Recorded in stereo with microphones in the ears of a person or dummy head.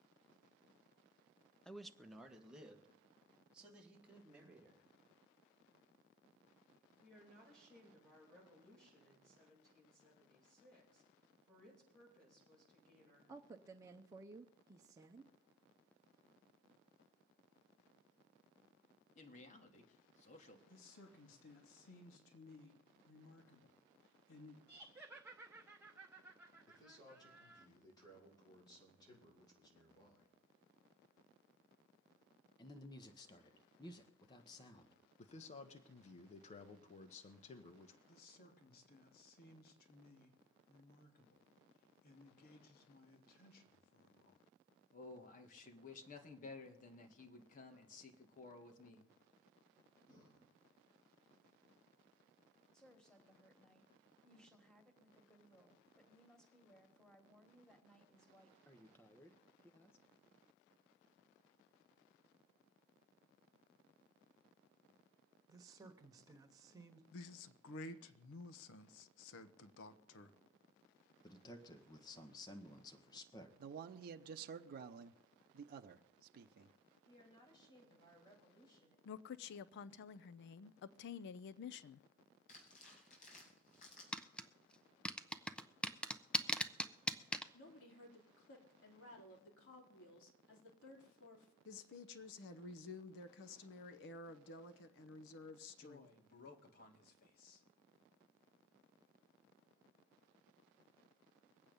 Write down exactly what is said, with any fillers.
I wish Bernard had lived so that he could have married her. We are not ashamed of our revolution in seventeen seventy-six, for its purpose was to gain our... I'll put them in for you, he said. In reality, social... This circumstance seems to me remarkable. In... With this object in view, they traveled towards some timber which was nearby. And then the music started. Music without sound. With this object in view, they traveled towards some timber which... This circumstance seems to me remarkable and engages my attention for a moment. Oh, I should wish nothing better than that he would come and seek a quarrel with me. Sir, said the hurt knight, you shall have it with a good will, but ye must beware, for I warn you that night is white. Are you tired? He asked. This circumstance seems... This is a great nuisance, said the doctor. The detective, with some semblance of respect. The one he had just heard growling, the other speaking. We are not ashamed of our revolution. Nor could she, upon telling her name, obtain any admission. Nobody heard the click and rattle of the cogwheels as the third floor... His features had resumed their customary air of delicate and reserved strength. Joy broke upon his face.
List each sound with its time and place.
1.6 s a man speaking: 5° left (ahead or behind), 0.6 m; by 4.9 s 5° right (ahead or behind), 4.5 m
7.0 s a woman speaking: 10° left (ahead or behind), 7 m
13.3 s a woman speaking: 20° right (ahead or behind), 0.6 m
19.1 s a man speaking: 45° left (ahead or behind), 2 m
20.7 s a man speaking: 80° left, 2.5 m
24.7 s laughter: 15° right (ahead or behind), 0.7 m
26.7 s a man speaking: 25° left (ahead or behind), 5.5 m
32.6 s a man speaking: 25° left (ahead or behind), 1.5 m
35.2 s a man speaking: 40° left (ahead or behind), 1.0 m
38.1 s a man speaking: 60° left (ahead or behind), 2.5 m
44.9 s a man speaking: 50° left (ahead or behind), 2 m
50.1 s breathing: 25° left (ahead or behind), 7.5 m
52.7 s a woman speaking: centre (ahead or behind), 1.5 m
58.6 s a man speaking: 15° left (ahead or behind), 1.3 m
65.5 s a man speaking: 20° right (ahead or behind), 1.2 m
67.1 s a man speaking: 75° left (ahead or behind), 1.2 m
71.2 s a man speaking: 25° left (ahead or behind), 1.6 m
73.6 s a man speaking: 50° right (ahead or behind), 0.7 m
77.1 s a woman speaking: 25° left (ahead or behind), 7.5 m
79.0 s a woman speaking: 60° left (ahead or behind), 0.5 m
82.5 s tearing paper: 45° left (ahead or behind), 6 m
84.1 s tapping: 5° left (ahead or behind), 0.7 m
87.5 s a woman speaking: 80° left, 4 m
91.7 s a woman speaking: 65° left (ahead or behind), 0.8 m
95.8 s a man speaking: 55° left (ahead or behind), 2.5 m